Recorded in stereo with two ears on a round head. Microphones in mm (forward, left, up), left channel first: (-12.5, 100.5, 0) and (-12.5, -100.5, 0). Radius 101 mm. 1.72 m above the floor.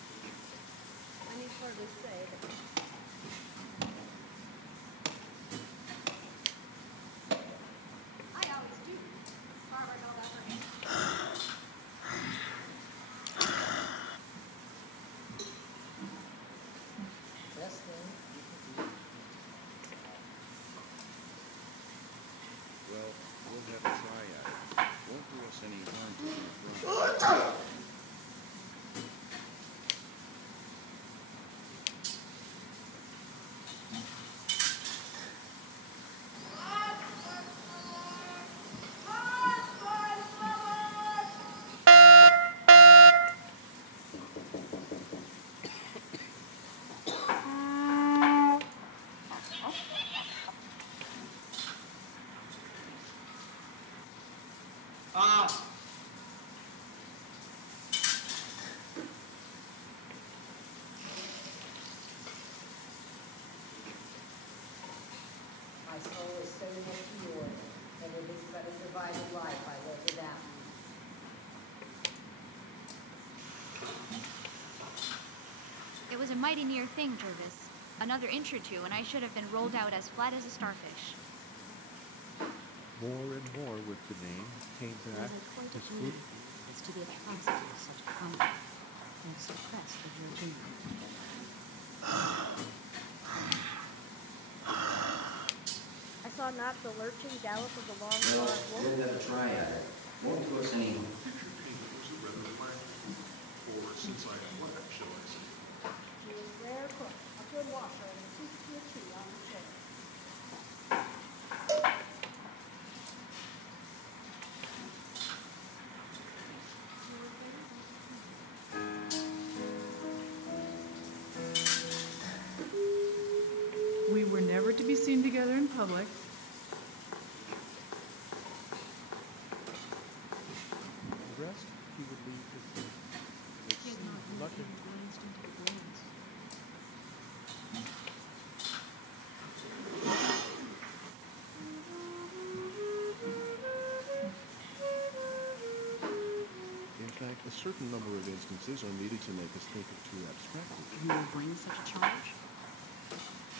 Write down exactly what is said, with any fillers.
And it's hard to say, but I always do. Barbara don't ever get. Best thing you can do. Well, we'll have a try at it. Won't do us any harm to do it right. Ah! My soul is so knit to yours, and it is but a divided life I live without you. It was a mighty near thing, Jervis. Another inch or two, and I should have been rolled out as flat as a starfish. More and more with the name came back. Was I quite agreeable as to the atrocity of such conduct, and suppressed the Georgina? I saw not the lurching gallop of the long well, wolf. We'll have a try at it. Won't do us any harm. Future payment was rather lacking, or since I slept, shall I say. She was rare cook, a good washer, and soup to a tea, I'm sure. You were very nice to me. We were never to be seen together in public. The rest he would leave her to. It would he seem had not reluctant. Yet even glanced into the glass. In fact, a certain number of instances are needed to make us think of too abstractly. You will bring such a charge?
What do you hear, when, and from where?
1.3 s a woman speaking: 35° right (ahead or behind), 1.6 m
2.8 s an alarm: 55° right (ahead or behind), 2 m
8.3 s a woman speaking: 70° right (ahead or behind), 4.5 m
10.8 s a gasp: 55° left (ahead or behind), 0.6 m
13.3 s tape being pulled: 20° left (ahead or behind), 3.5 m
15.4 s a cowbell: 45° right (ahead or behind), 6.5 m
17.4 s a man speaking: 15° left (ahead or behind), 3.5 m
22.9 s a man speaking: 40° right (ahead or behind), 0.7 m
26.2 s a sneeze: 15° right (ahead or behind), 5.5 m
36.3 s a shout: centre (ahead or behind), 2.5 m
41.9 s a fire alarm: 60° right (ahead or behind), 0.7 m
44.1 s knocking: 35° left (ahead or behind), 0.6 m
45.6 s a cough: 30° left (ahead or behind), 1.5 m
47.5 s a shout: 75° left (ahead or behind), 0.5 m
49.5 s laughter: centre (ahead or behind), 1.8 m
55.1 s a scream: 30° right (ahead or behind), 2.5 m
61.0 s a crack: 35° right (ahead or behind), 8.5 m
65.8 s a woman speaking: 15° left (ahead or behind), 7.5 m
73.4 s frying: 35° right (ahead or behind), 7 m
76.1 s a woman speaking: 65° right (ahead or behind), 0.6 m
83.0 s a man speaking: 10° left (ahead or behind), 0.7 m
85.1 s a woman speaking: 50° right (ahead or behind), 1.3 m
92.0 s a gasp: 85° right, 1.2 m
96.2 s a woman speaking: 10° left (ahead or behind), 1.0 m
98.2 s a man speaking: 75° right (ahead or behind), 10 m
101.1 s a man speaking: 70° right (ahead or behind), 5 m
106.2 s a woman speaking: 15° left (ahead or behind), 4 m
111.7 s a cowbell: 15° right (ahead or behind), 1.6 m
117.1 s a woman speaking: 75° right (ahead or behind), 3 m
118.7 s a piano: 40° left (ahead or behind), 0.8 m
122.7 s an alarm: 75° right (ahead or behind), 3 m
124.1 s a woman speaking: 45° right (ahead or behind), 1.3 m
126.7 s dripping: 75° left (ahead or behind), 2 m
131.3 s a man speaking: 15° left (ahead or behind), 0.7 m
133.8 s a woman speaking: 70° left (ahead or behind), 2.5 m
139.4 s a zipper: 60° right (ahead or behind), 2.0 m
141.6 s a flute: 25° right (ahead or behind), 0.7 m
147.0 s a man speaking: 30° right (ahead or behind), 0.7 m
150.9 s a woman speaking: 75° left (ahead or behind), 1.3 m